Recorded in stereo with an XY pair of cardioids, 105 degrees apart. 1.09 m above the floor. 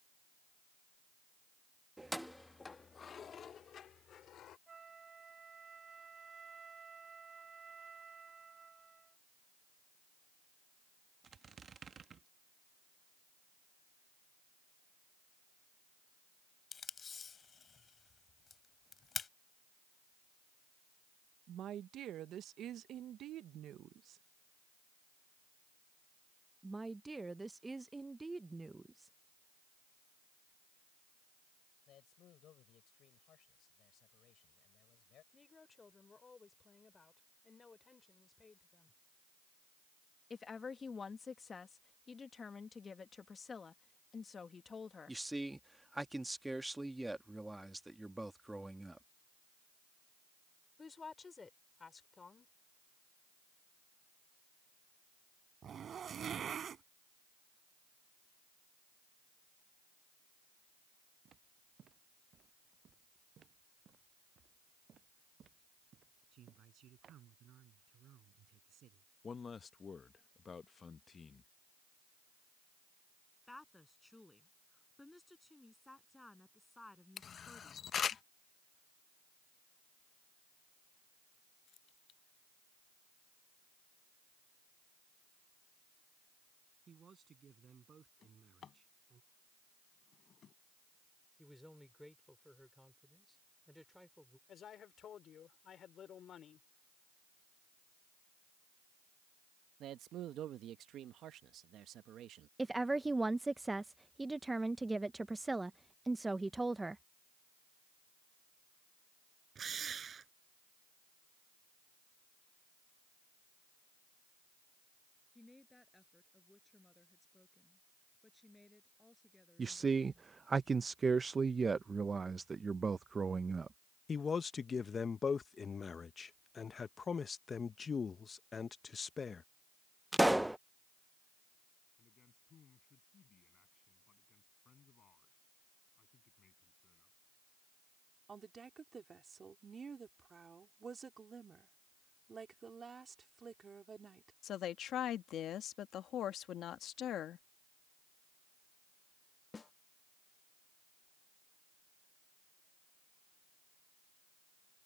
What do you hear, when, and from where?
2.0 s keys jangling: 15° right; by 4.6 s 70° left
4.7 s a flute: 35° right
11.2 s a squeak: 45° right
16.7 s tape being pulled: 40° left
21.5 s a woman speaking: 70° right
26.6 s a woman speaking: 15° right
31.9 s a man speaking: 70° left
35.3 s a woman speaking: 30° left
40.3 s a woman speaking: 35° left
45.1 s a man speaking: 10° right
50.8 s a woman speaking: 30° left
55.6 s a zipper: 50° right
61.2 s footsteps: 50° right
66.3 s a man speaking: 65° right
69.2 s a man speaking: 35° left
73.5 s a woman speaking: 10° left
77.2 s a camera shutter: 50° left
81.7 s keys jangling: 65° left
86.9 s a man speaking: 40° right
88.2 s a drawer: 50° left
91.4 s a man speaking: 5° left
94.5 s a man speaking: 60° left
99.8 s a man speaking: 70° right
102.6 s a woman speaking: 15° right
109.5 s a drill: 40° right
115.3 s a woman speaking: 15° left
119.6 s a man speaking: 30° right
124.1 s a man speaking: 35° left
130.1 s a pop: 5° right
132.0 s a man speaking: 50° left
138.3 s a woman speaking: 35° right
144.4 s a woman speaking: 65° left
149.5 s a snare drum: 30° left